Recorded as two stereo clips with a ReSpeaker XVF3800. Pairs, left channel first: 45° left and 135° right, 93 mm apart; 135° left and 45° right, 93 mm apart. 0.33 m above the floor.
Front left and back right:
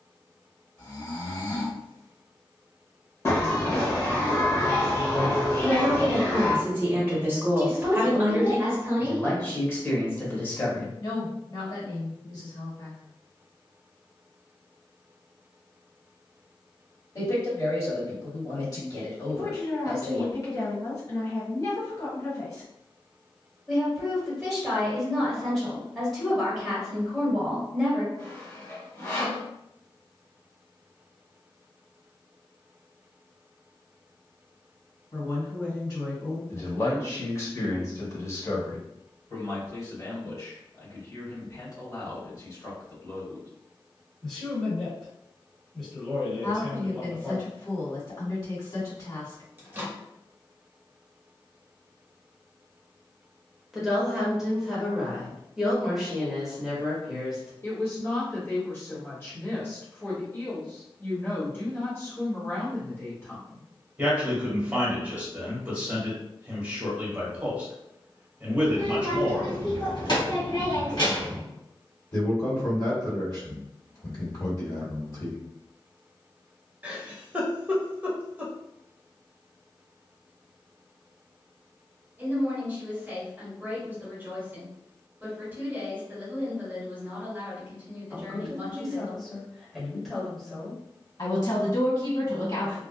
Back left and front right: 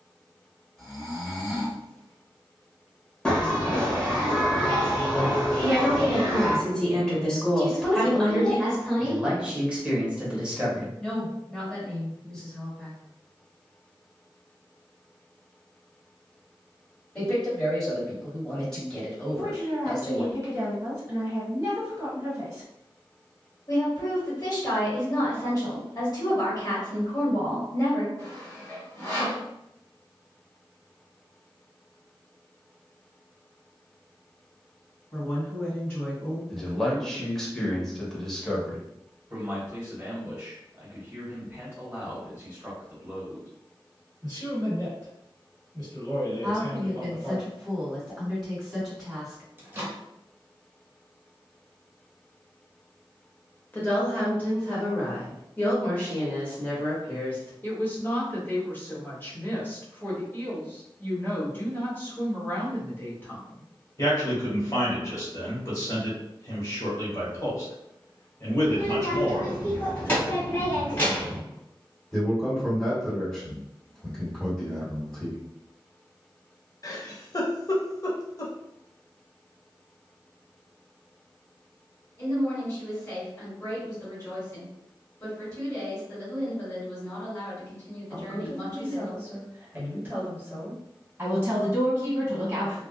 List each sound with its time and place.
0.8 s snoring: 45° left, 1.7 m
3.2 s a bell: 60° left, 1.0 m
5.6 s a woman speaking: 155° right, 0.9 m
7.6 s a woman speaking: 155° right, 1.4 m
9.0 s a man speaking: 15° left, 0.9 m
11.0 s a woman speaking: 55° left, 1.2 m
17.1 s a man speaking: 55° left, 1.8 m
19.3 s a woman speaking: 10° left, 1.7 m
23.7 s a woman speaking: 140° left, 1.6 m
28.2 s sawing: 80° left, 1.7 m
35.1 s a woman speaking: 65° left, 1.8 m
36.5 s a man speaking: 50° left, 0.9 m
39.3 s a man speaking: 15° left, 1.6 m
44.2 s a man speaking: 125° left, 1.8 m
46.4 s a woman speaking: 40° left, 1.6 m
49.6 s a microwave: 90° right, 0.7 m
53.7 s a woman speaking: 150° left, 1.0 m
57.6 s a woman speaking: 85° left, 1.4 m
64.0 s a man speaking: 155° left, 1.2 m
68.6 s a child speaking: 65° left, 1.6 m
72.1 s a man speaking: 65° left, 1.7 m
76.8 s a giggle: 160° left, 0.5 m
82.2 s a woman speaking: 170° left, 1.7 m
88.1 s a woman speaking: 45° right, 1.3 m
91.2 s a woman speaking: 15° left, 1.7 m